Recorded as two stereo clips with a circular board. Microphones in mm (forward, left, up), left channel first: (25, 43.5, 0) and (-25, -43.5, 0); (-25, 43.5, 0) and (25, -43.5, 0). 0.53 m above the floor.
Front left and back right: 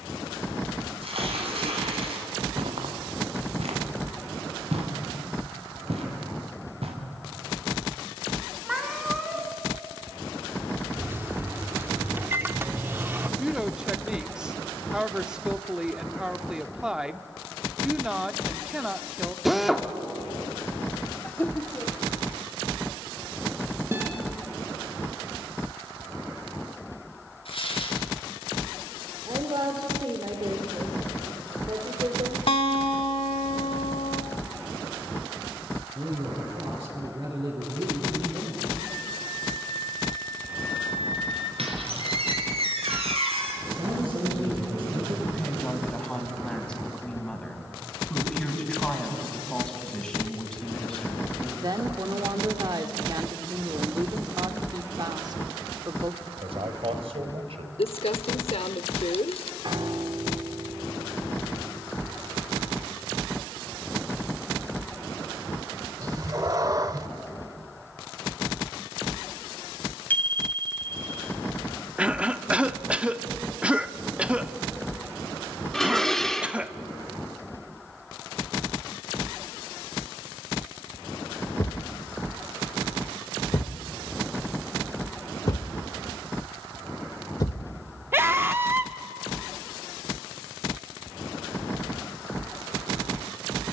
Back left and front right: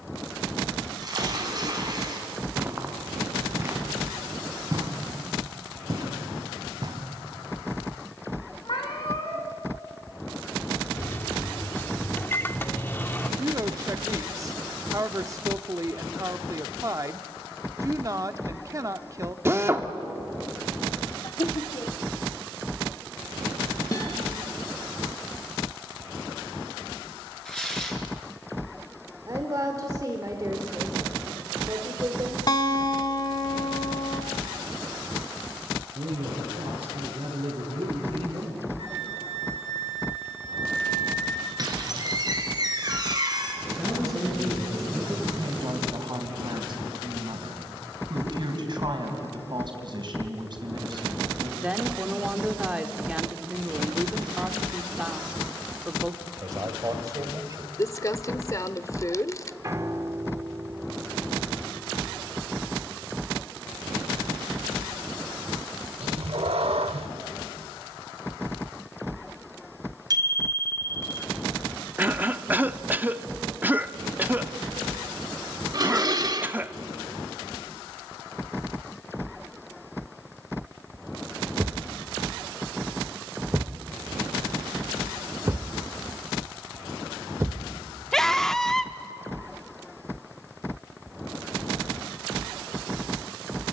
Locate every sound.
1.0 s tearing paper: 105° right, 4.5 m
2.6 s footsteps: 135° right, 3 m; by 7.0 s 110° right, 5.5 m
8.7 s a cat meowing: 155° left, 3 m
11.0 s a microwave: straight behind, 0.6 m
13.4 s a woman speaking: 45° right, 0.8 m
19.4 s a drill: 35° right, 1.4 m
21.2 s laughter: 125° left, 0.9 m
23.9 s a guitar: 175° left, 4 m
27.4 s tearing paper: 40° left, 4.5 m
29.3 s a woman speaking: 105° right, 1.9 m
32.5 s a guitar: 75° left, 1.3 m
36.0 s a man speaking: 85° right, 7.5 m
38.8 s a flute: 90° left, 8.5 m
41.6 s a squeak: 105° right, 3.5 m
43.6 s a man speaking: 150° right, 7.5 m
45.2 s a woman speaking: 20° right, 3.5 m
51.6 s a woman speaking: 135° right, 1.4 m
56.2 s a man speaking: 110° right, 2 m
57.8 s crumpling: 65° left, 0.6 m
59.6 s a piano: 110° right, 0.9 m
66.0 s a cat meowing: 70° right, 0.7 m
70.1 s a bicycle bell: 15° right, 2.5 m
72.0 s a cough: 75° right, 0.6 m
75.7 s dishes clattering: 25° right, 0.7 m
81.6 s a thud: 5° left, 0.6 m
88.1 s a scream: 160° right, 0.7 m